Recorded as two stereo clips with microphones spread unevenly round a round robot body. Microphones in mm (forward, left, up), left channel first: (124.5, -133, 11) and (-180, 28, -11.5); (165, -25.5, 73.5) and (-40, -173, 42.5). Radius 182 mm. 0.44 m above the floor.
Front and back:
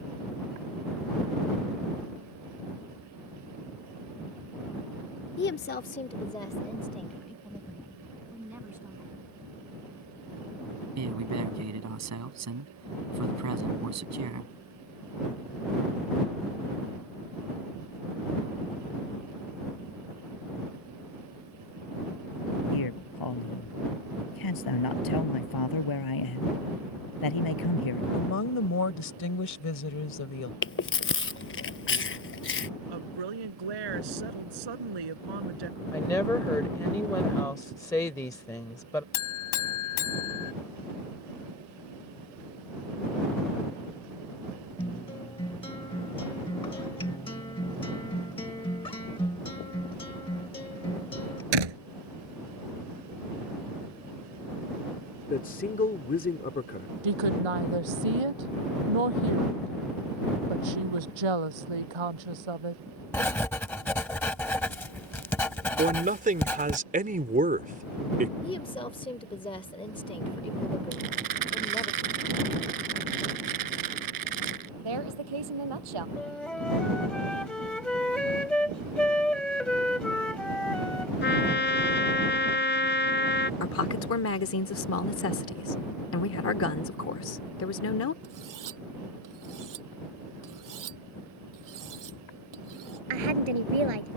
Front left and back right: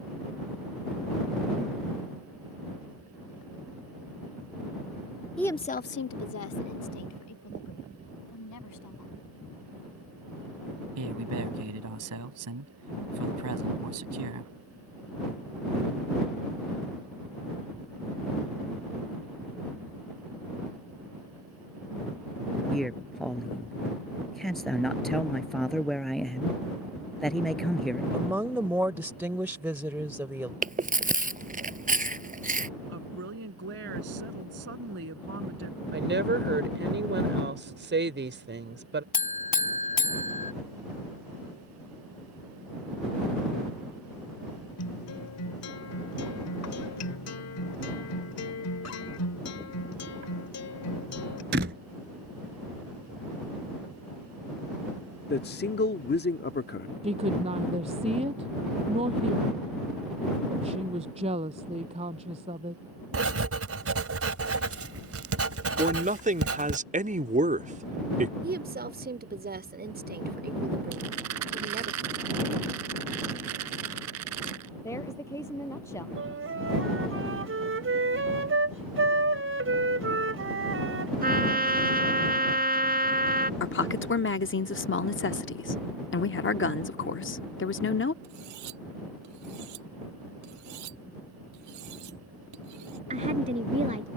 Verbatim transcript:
He himself seemed to possess an instinct for equilibrium. He never stumbled. Yeah, we barricaded ourselves, and for the present, we're secure. Dear Pauline, canst thou not tell my father where I am, that he may come here? Among the more distinguished visitors of the... A brilliant glare settled suddenly upon the deck. I never heard anyone else say these things, but... That single whizzing uppercut. He could neither see it nor hear it. She was jealously conscious of it. For nothing has any worth. It he himself seemed to possess an instinct for equilibrium. But he never There is the case in a nutshell. Our pockets were magazines of small necessities, and we had our guns, of course. There was no note. I hadn't any real idea.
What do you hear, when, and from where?
5.4 s a woman speaking: 60° right; by 9.1 s 70° left
11.0 s a man speaking: 165° right
22.7 s a man speaking: 55° right
28.1 s a woman speaking: 65° right
30.6 s chewing: 85° right
32.9 s a woman speaking: 160° left
35.9 s a woman speaking: 110° right
39.1 s a buzzer: 25° right
44.8 s a guitar: 50° left
51.5 s a door slam: 155° left
55.3 s a man speaking: 25° left
57.0 s a woman speaking: 140° left
63.1 s writing: 110° right
65.8 s a man speaking: 160° right
68.4 s a woman speaking: 105° right
70.9 s a rattle: straight behind
74.8 s a woman speaking: 120° left
76.2 s a flute: 115° right
81.2 s a trumpet: 90° right
83.6 s a woman speaking: 10° left
88.2 s cutlery clinking: 175° right
93.1 s a woman speaking: 145° left